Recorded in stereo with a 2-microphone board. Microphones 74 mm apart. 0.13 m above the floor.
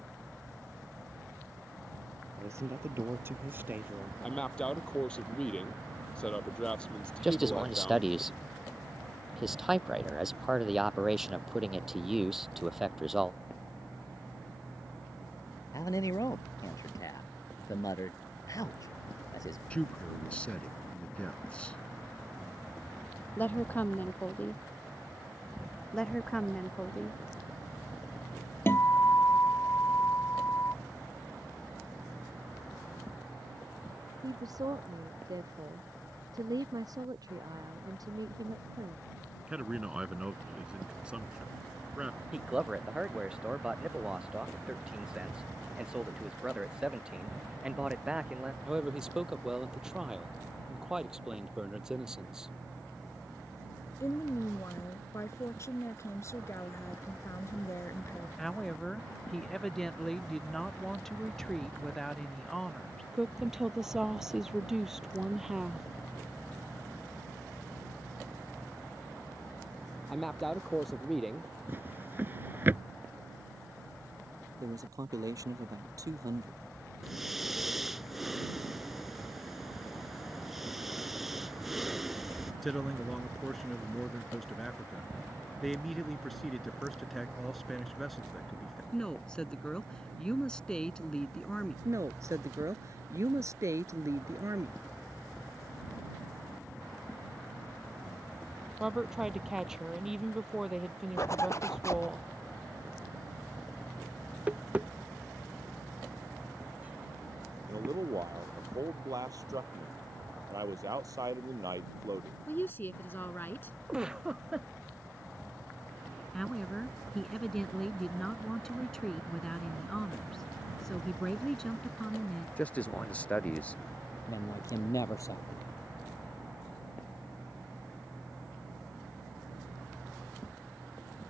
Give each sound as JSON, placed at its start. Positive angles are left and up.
{"t": 2.4, "sound": "a man speaking", "side_deg": -45}
{"t": 4.2, "sound": "a man speaking", "side_deg": 15}
{"t": 7.2, "sound": "a man speaking", "side_deg": -5}
{"t": 15.7, "sound": "a man speaking", "side_deg": 55}
{"t": 19.7, "sound": "a man speaking", "side_deg": 15}
{"t": 23.4, "sound": "a woman speaking", "side_deg": 25}
{"t": 25.9, "sound": "a woman speaking", "side_deg": 10}
{"t": 28.7, "sound": "a guitar", "side_deg": 35}
{"t": 34.2, "sound": "a woman speaking", "side_deg": -60}
{"t": 39.5, "sound": "a man speaking", "side_deg": -15}
{"t": 42.3, "sound": "a man speaking", "side_deg": -15}
{"t": 48.6, "sound": "a man speaking", "side_deg": -10}
{"t": 54.0, "sound": "a woman speaking", "side_deg": 45}
{"t": 58.4, "sound": "a woman speaking", "side_deg": 5}
{"t": 63.1, "sound": "a woman speaking", "side_deg": -5}
{"t": 70.1, "sound": "a man speaking", "side_deg": 0}
{"t": 71.7, "sound": "a drawer", "side_deg": -30}
{"t": 74.6, "sound": "a man speaking", "side_deg": -55}
{"t": 77.0, "sound": "breathing", "side_deg": -5}
{"t": 82.6, "sound": "a man speaking", "side_deg": 0}
{"t": 88.9, "sound": "a woman speaking", "side_deg": 10}
{"t": 91.8, "sound": "a woman speaking", "side_deg": -45}
{"t": 98.8, "sound": "a woman speaking", "side_deg": -10}
{"t": 101.2, "sound": "a zipper", "side_deg": 45}
{"t": 104.3, "sound": "tapping", "side_deg": -20}
{"t": 107.7, "sound": "a man speaking", "side_deg": -55}
{"t": 112.5, "sound": "a woman speaking", "side_deg": 30}
{"t": 113.9, "sound": "a giggle", "side_deg": -10}
{"t": 116.3, "sound": "a woman speaking", "side_deg": 5}
{"t": 122.6, "sound": "a man speaking", "side_deg": 20}
{"t": 124.3, "sound": "a man speaking", "side_deg": 50}